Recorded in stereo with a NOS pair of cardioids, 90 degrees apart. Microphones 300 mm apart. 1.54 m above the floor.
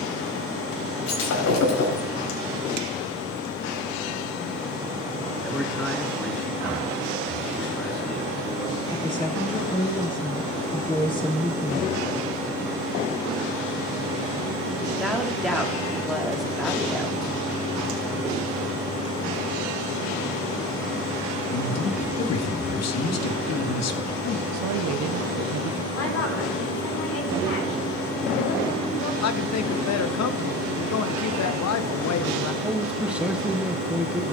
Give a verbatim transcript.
Every time when she comes, she's pressing it forward. Without a doubt, it was without a doubt. Everything here seems to be this way. Sorry, waited. I can think of better company. You're going to keep that rifle waiting. Oh, it's precisely my point.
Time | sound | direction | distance
1.1 | breaking glass | 65° left | 5 m
5.4 | a man speaking | straight ahead | 5.5 m
8.9 | a woman speaking | 15° left | 4 m
15.0 | a woman speaking | straight ahead | 3 m
21.5 | a man speaking | 60° left | 2.5 m
24.5 | a woman speaking | 70° right | 1.2 m
25.9 | a woman speaking | 55° left | 5 m
29.2 | a man speaking | 60° left | 1.4 m
32.6 | a man speaking | 5° right | 1.5 m